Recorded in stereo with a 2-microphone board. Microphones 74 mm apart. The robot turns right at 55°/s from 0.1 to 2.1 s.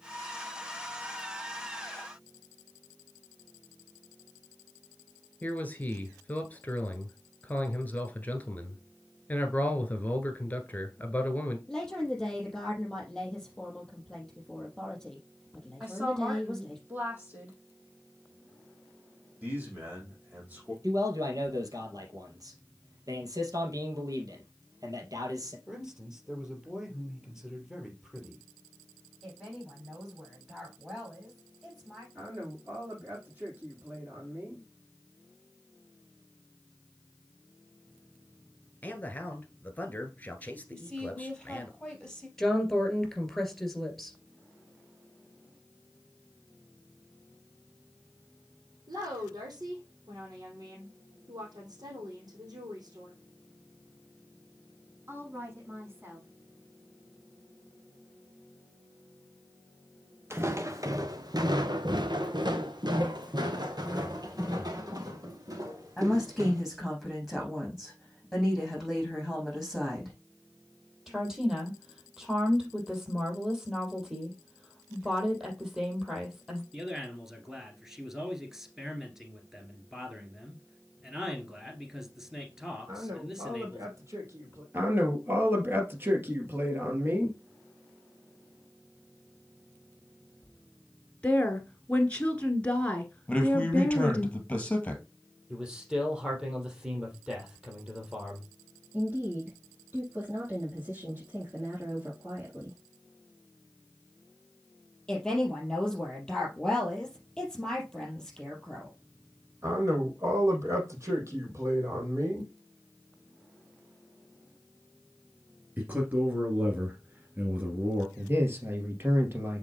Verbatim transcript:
Here was he, Philip Sterling, calling himself a gentleman, in a brawl with a vulgar conductor about a woman. Later in the day, the gardener might lay his formal complaint before authority, but later I in saw the Martin day was late. Blasted. These men and squ- Too well do I know those godlike ones. They insist on being believed in, and that doubt is sin. For instance, there was a boy whom he considered very pretty. If anyone knows where a dark well is, it's my... I know all about the trick you played on me. And the hound, the thunder, shall chase the See, eclipse. We've had and... quite a secret. John Thornton compressed his lips. Hello, Darcy, went on a young man, who walked unsteadily into the jewelry store. I'll write it myself. I must gain his confidence at once. Anita had laid her helmet aside. Troutina, charmed with this marvelous novelty, bought it at the same price as... The other animals are glad, for she was always experimenting with them and bothering them. And I am glad because the snake talks, and this enables... About the trick you play- I know all about the trick you played on me. There, when children die, but if we return to the Pacific... He was still harping on the theme of death coming to the farm. Indeed, Duke was not in a position to think the matter over quietly. If anyone knows where a dark well is, it's my friend the Scarecrow. I know all about the trick you played on me. He clicked over a lever, and with a roar, "It is, I return to my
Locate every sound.
5.4 s a man speaking: 25° left (ahead or behind), 1.3 m
11.7 s a woman speaking: 5° left (ahead or behind), 4.5 m
15.8 s a woman speaking: 25° right (ahead or behind), 4.5 m
19.4 s a man speaking: 25° right (ahead or behind), 4 m
20.8 s a man speaking: 55° right (ahead or behind), 2.5 m
25.7 s a man speaking: 5° right (ahead or behind), 2.5 m
29.2 s a woman speaking: 5° right (ahead or behind), 5 m
32.1 s a man speaking: 25° right (ahead or behind), 5 m
38.8 s a man speaking: 20° left (ahead or behind), 1.3 m
40.7 s a woman speaking: 10° left (ahead or behind), 2.5 m
42.4 s a woman speaking: 5° left (ahead or behind), 2 m
48.9 s a woman speaking: 60° right (ahead or behind), 3 m
55.1 s a woman speaking: 30° right (ahead or behind), 5.5 m
60.3 s footsteps: 35° right (ahead or behind), 1.2 m; by 66.6 s 50° right (ahead or behind), 3.5 m
66.0 s a woman speaking: 5° right (ahead or behind), 4.5 m
71.1 s a woman speaking: 5° right (ahead or behind), 3 m
76.7 s a man speaking: 5° right (ahead or behind), 1.8 m
82.9 s a man speaking: 40° right (ahead or behind), 3 m
84.7 s a man speaking: 30° right (ahead or behind), 2 m
91.2 s a woman speaking: 20° left (ahead or behind), 1.1 m
93.3 s a man speaking: 15° left (ahead or behind), 1.9 m
95.5 s a man speaking: 10° right (ahead or behind), 3.5 m
98.9 s a woman speaking: 30° right (ahead or behind), 4 m
105.1 s a woman speaking: 10° left (ahead or behind), 3.5 m
109.6 s a man speaking: 40° right (ahead or behind), 4 m
115.8 s a man speaking: 25° right (ahead or behind), 1.9 m
118.2 s a man speaking: 35° right (ahead or behind), 2 m